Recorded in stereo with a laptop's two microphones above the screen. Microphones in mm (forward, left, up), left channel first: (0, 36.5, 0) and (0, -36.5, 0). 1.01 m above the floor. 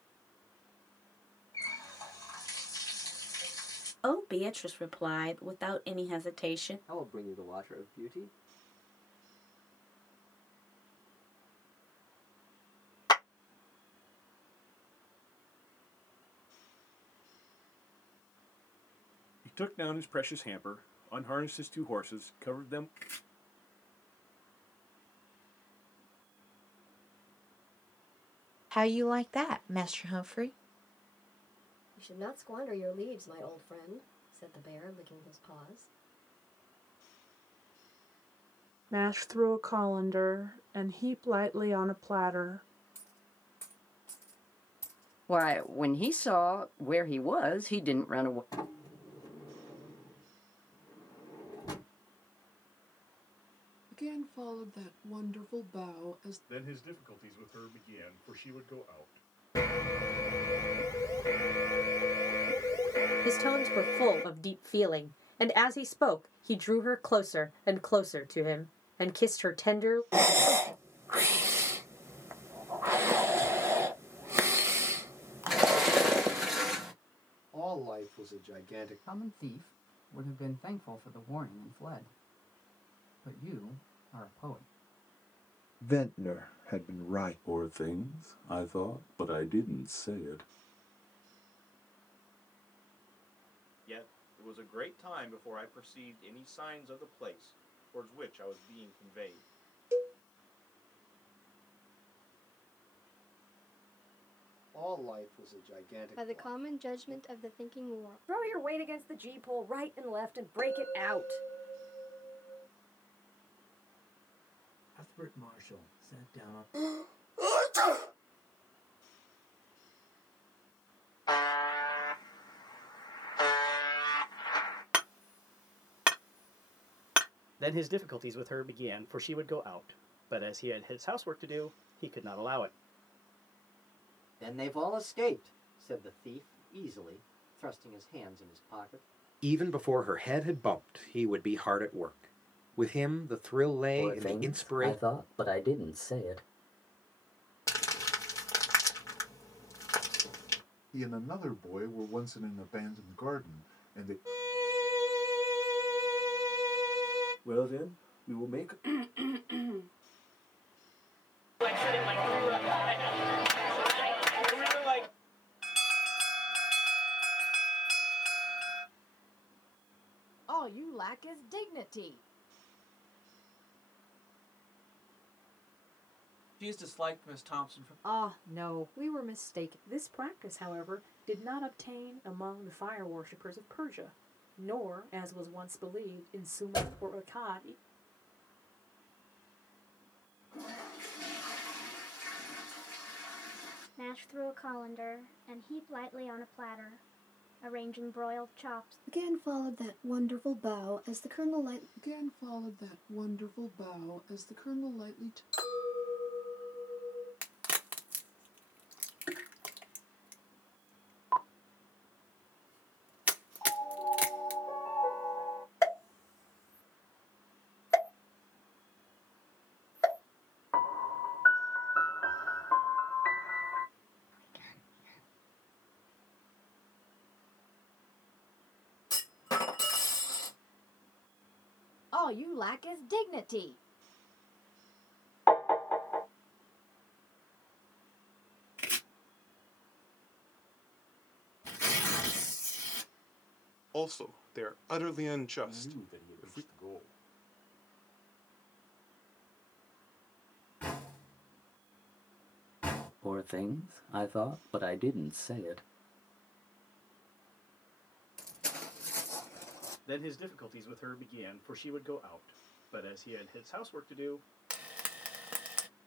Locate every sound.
1.5 s a running tap: 55° left (ahead or behind), 1.3 m
4.0 s a woman speaking: centre (ahead or behind), 0.7 m
6.9 s a man speaking: 60° left (ahead or behind), 1.6 m
13.1 s a clap: 70° left (ahead or behind), 0.7 m
19.4 s a man speaking: 35° left (ahead or behind), 0.6 m
23.0 s chopping: 30° left (ahead or behind), 1.1 m
28.7 s a woman speaking: 10° right (ahead or behind), 0.7 m
32.0 s a woman speaking: 20° left (ahead or behind), 1.5 m
38.9 s a woman speaking: 50° right (ahead or behind), 0.5 m
43.0 s a dropped coin: 35° left (ahead or behind), 1.1 m
45.3 s a woman speaking: 20° left (ahead or behind), 0.6 m
48.5 s a sliding door: 60° left (ahead or behind), 1.5 m
53.9 s a woman speaking: 5° right (ahead or behind), 0.7 m
56.5 s a man speaking: 85° left, 1.3 m
59.5 s an alarm: 55° left (ahead or behind), 1.1 m
63.2 s a woman speaking: 55° left (ahead or behind), 0.8 m
70.1 s breathing: 35° right (ahead or behind), 0.6 m
75.5 s a sliding door: 5° right (ahead or behind), 0.7 m
77.5 s a man speaking: 15° left (ahead or behind), 1.4 m
79.1 s a man speaking: 80° left, 1.5 m
85.8 s a man speaking: 35° left (ahead or behind), 0.5 m
87.5 s a man speaking: 35° left (ahead or behind), 1.0 m
93.9 s a man speaking: 10° left (ahead or behind), 0.9 m
99.9 s a cowbell: 35° right (ahead or behind), 0.5 m
104.7 s a man speaking: 15° left (ahead or behind), 1.0 m
106.2 s a woman speaking: centre (ahead or behind), 0.5 m
108.3 s a woman speaking: 25° right (ahead or behind), 0.6 m
110.6 s a bell: 30° left (ahead or behind), 1.2 m
115.0 s a man speaking: 60° left (ahead or behind), 1.6 m
116.7 s a sneeze: 40° right (ahead or behind), 1.0 m
121.3 s a buzzer: 75° left (ahead or behind), 0.7 m
124.9 s hammering: 15° right (ahead or behind), 0.9 m
127.6 s a man speaking: 55° right (ahead or behind), 0.5 m
134.4 s a man speaking: 10° left (ahead or behind), 1.4 m
139.4 s a man speaking: 15° right (ahead or behind), 0.6 m
143.9 s a man speaking: 65° left (ahead or behind), 1.3 m
147.7 s crumpling: 40° left (ahead or behind), 1.2 m
150.9 s a man speaking: 55° left (ahead or behind), 1.2 m
154.2 s a violin: 45° right (ahead or behind), 0.7 m
157.4 s a man speaking: 20° left (ahead or behind), 1.0 m
158.8 s throat clearing: 35° right (ahead or behind), 1.0 m
161.6 s a clap: 5° left (ahead or behind), 0.7 m
165.6 s an alarm: 5° right (ahead or behind), 1.1 m
170.5 s a woman speaking: 65° left (ahead or behind), 0.6 m
176.6 s a woman speaking: 5° right (ahead or behind), 1.1 m
178.0 s a woman speaking: 35° right (ahead or behind), 0.6 m
179.9 s a woman speaking: 35° right (ahead or behind), 0.7 m
186.7 s a door slam: 80° left, 1.4 m
190.5 s a toilet flushing: 25° left (ahead or behind), 1.5 m
194.0 s a woman speaking: 10° left (ahead or behind), 0.6 m
199.1 s a woman speaking: 30° right (ahead or behind), 0.6 m
202.0 s a woman speaking: 55° left (ahead or behind), 1.1 m
205.5 s a clink: 90° left, 1.5 m
207.4 s a crack: 20° right (ahead or behind), 0.6 m
213.6 s a piano: 20° left (ahead or behind), 1.4 m
215.8 s a pop: 40° left (ahead or behind), 1.3 m
220.7 s a piano: 15° left (ahead or behind), 0.7 m
224.3 s whispering: 30° left (ahead or behind), 0.7 m
229.1 s a clunk: 60° left (ahead or behind), 1.5 m
232.1 s a woman speaking: 75° left (ahead or behind), 0.6 m
235.5 s tapping: 25° left (ahead or behind), 1.1 m
238.8 s chopping: 30° right (ahead or behind), 0.9 m
241.6 s tearing paper: 30° left (ahead or behind), 1.5 m
243.9 s a man speaking: 5° left (ahead or behind), 0.7 m
245.6 s a man speaking: 60° left (ahead or behind), 1.2 m
250.8 s knocking: 20° left (ahead or behind), 1.6 m
253.2 s a man speaking: 20° right (ahead or behind), 0.6 m
258.4 s footsteps: 5° left (ahead or behind), 1.0 m; by 260.0 s 45° left (ahead or behind), 1.3 m
260.1 s a man speaking: 65° left (ahead or behind), 1.1 m
264.7 s frying: 15° right (ahead or behind), 0.8 m